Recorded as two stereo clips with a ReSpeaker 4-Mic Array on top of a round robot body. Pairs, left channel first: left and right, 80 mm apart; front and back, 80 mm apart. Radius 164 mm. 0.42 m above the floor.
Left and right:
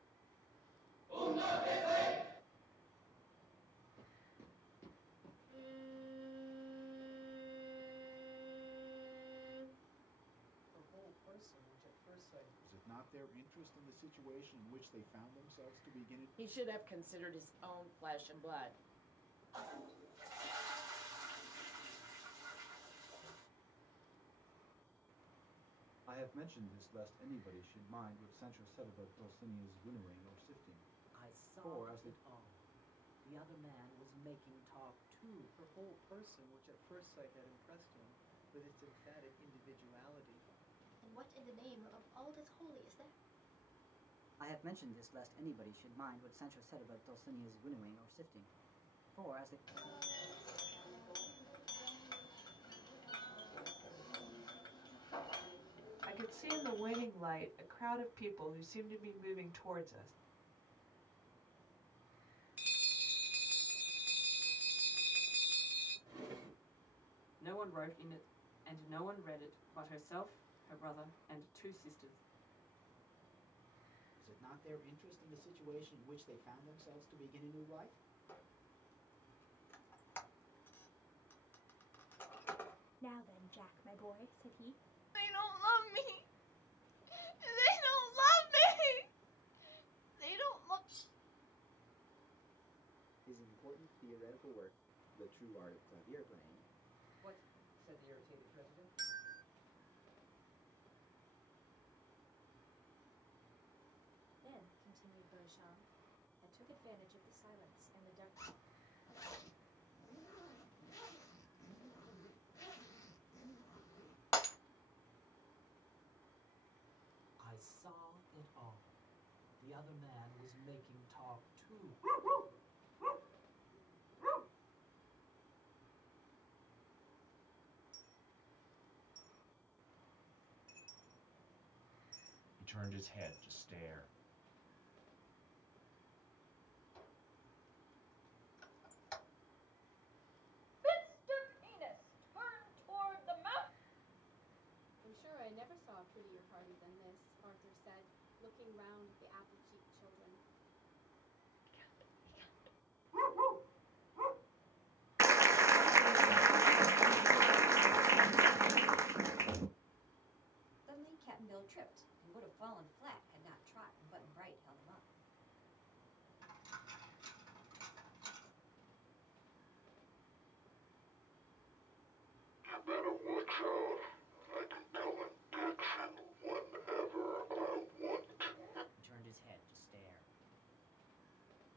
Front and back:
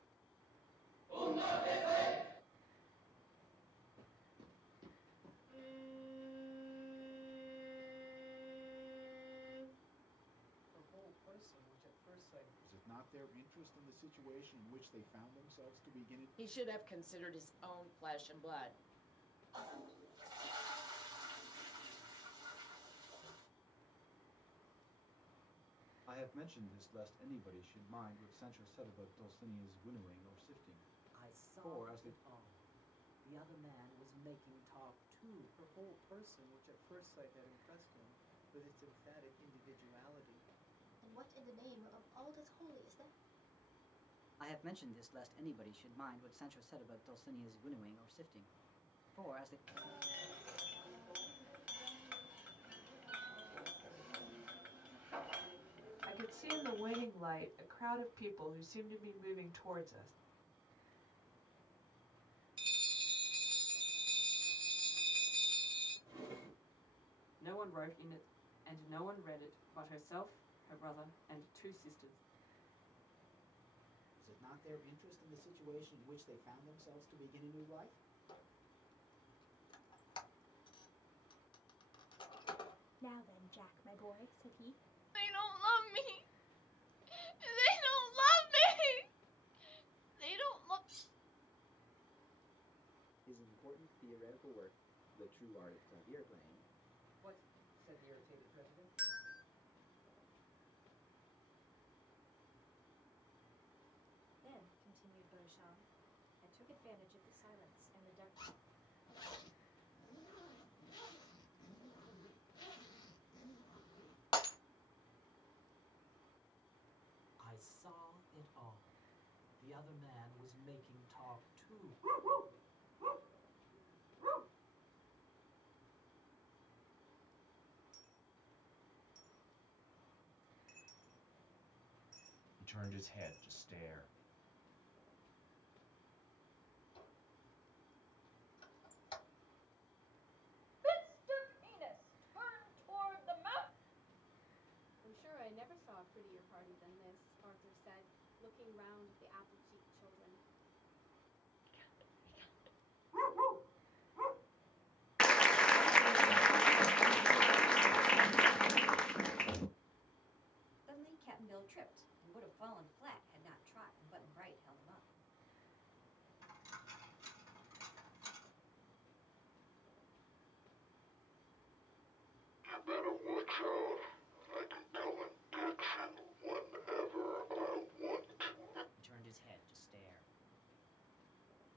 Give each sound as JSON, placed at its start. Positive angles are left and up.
{"t": 1.1, "sound": "a shout", "azimuth_deg": -125, "distance_m": 2.5}
{"t": 4.0, "sound": "footsteps", "azimuth_deg": -130, "distance_m": 1.0}
{"t": 5.5, "sound": "a violin", "azimuth_deg": -100, "distance_m": 0.9}
{"t": 10.7, "sound": "a man speaking", "azimuth_deg": -105, "distance_m": 2.0}
{"t": 12.6, "sound": "a man speaking", "azimuth_deg": -135, "distance_m": 0.9}
{"t": 16.4, "sound": "a woman speaking", "azimuth_deg": -65, "distance_m": 0.9}
{"t": 19.5, "sound": "a toilet flushing", "azimuth_deg": -140, "distance_m": 1.5}
{"t": 26.1, "sound": "a man speaking", "azimuth_deg": -110, "distance_m": 1.1}
{"t": 31.1, "sound": "a man speaking", "azimuth_deg": -140, "distance_m": 1.0}
{"t": 35.6, "sound": "a man speaking", "azimuth_deg": -145, "distance_m": 1.0}
{"t": 41.0, "sound": "a woman speaking", "azimuth_deg": -160, "distance_m": 1.4}
{"t": 44.4, "sound": "a man speaking", "azimuth_deg": -95, "distance_m": 0.8}
{"t": 49.7, "sound": "a clink", "azimuth_deg": 105, "distance_m": 1.0}
{"t": 56.1, "sound": "a woman speaking", "azimuth_deg": -135, "distance_m": 2.0}
{"t": 62.6, "sound": "a bell", "azimuth_deg": -160, "distance_m": 0.7}
{"t": 66.1, "sound": "a drawer", "azimuth_deg": -130, "distance_m": 1.6}
{"t": 67.4, "sound": "a woman speaking", "azimuth_deg": 45, "distance_m": 1.4}
{"t": 74.2, "sound": "a man speaking", "azimuth_deg": -145, "distance_m": 1.3}
{"t": 78.3, "sound": "a squeak", "azimuth_deg": 25, "distance_m": 0.5}
{"t": 83.0, "sound": "a woman speaking", "azimuth_deg": 40, "distance_m": 1.0}
{"t": 85.2, "sound": "crying", "azimuth_deg": 65, "distance_m": 0.5}
{"t": 90.9, "sound": "cutlery clinking", "azimuth_deg": 95, "distance_m": 1.0}
{"t": 93.3, "sound": "a man speaking", "azimuth_deg": 50, "distance_m": 1.1}
{"t": 97.2, "sound": "a man speaking", "azimuth_deg": -125, "distance_m": 1.9}
{"t": 99.0, "sound": "a bell", "azimuth_deg": -100, "distance_m": 1.6}
{"t": 104.4, "sound": "a woman speaking", "azimuth_deg": -110, "distance_m": 1.6}
{"t": 108.4, "sound": "a zipper", "azimuth_deg": 40, "distance_m": 0.6}
{"t": 114.3, "sound": "breaking glass", "azimuth_deg": 35, "distance_m": 1.1}
{"t": 117.4, "sound": "a man speaking", "azimuth_deg": -95, "distance_m": 2.0}
{"t": 122.0, "sound": "a dog barking", "azimuth_deg": -175, "distance_m": 0.9}
{"t": 127.9, "sound": "a dropped coin", "azimuth_deg": -95, "distance_m": 1.4}
{"t": 132.6, "sound": "a man speaking", "azimuth_deg": -40, "distance_m": 1.4}
{"t": 136.9, "sound": "a squeak", "azimuth_deg": 15, "distance_m": 1.2}
{"t": 140.8, "sound": "a shout", "azimuth_deg": -135, "distance_m": 0.8}
{"t": 145.0, "sound": "a woman speaking", "azimuth_deg": -115, "distance_m": 2.0}
{"t": 151.7, "sound": "whispering", "azimuth_deg": 55, "distance_m": 1.2}
{"t": 153.1, "sound": "a dog barking", "azimuth_deg": -110, "distance_m": 1.6}
{"t": 155.2, "sound": "a clap", "azimuth_deg": -70, "distance_m": 0.7}
{"t": 160.9, "sound": "a woman speaking", "azimuth_deg": -105, "distance_m": 2.0}
{"t": 166.4, "sound": "a dropped coin", "azimuth_deg": -125, "distance_m": 1.8}
{"t": 172.6, "sound": "laughter", "azimuth_deg": -120, "distance_m": 1.3}
{"t": 179.0, "sound": "a man speaking", "azimuth_deg": -75, "distance_m": 1.1}